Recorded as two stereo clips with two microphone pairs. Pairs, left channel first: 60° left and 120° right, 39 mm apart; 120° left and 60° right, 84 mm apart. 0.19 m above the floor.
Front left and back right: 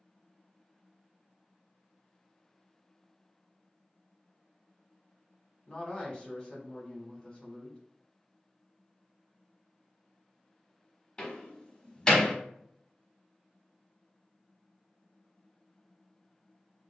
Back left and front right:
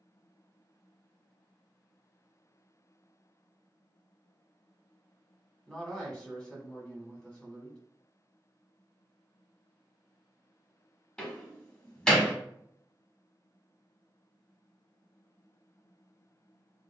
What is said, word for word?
"Not I, sir," said Morgan, with a salute.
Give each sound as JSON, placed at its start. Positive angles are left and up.
{"t": 5.7, "sound": "a man speaking", "azimuth_deg": 50, "distance_m": 1.1}
{"t": 11.2, "sound": "a door slam", "azimuth_deg": 55, "distance_m": 0.9}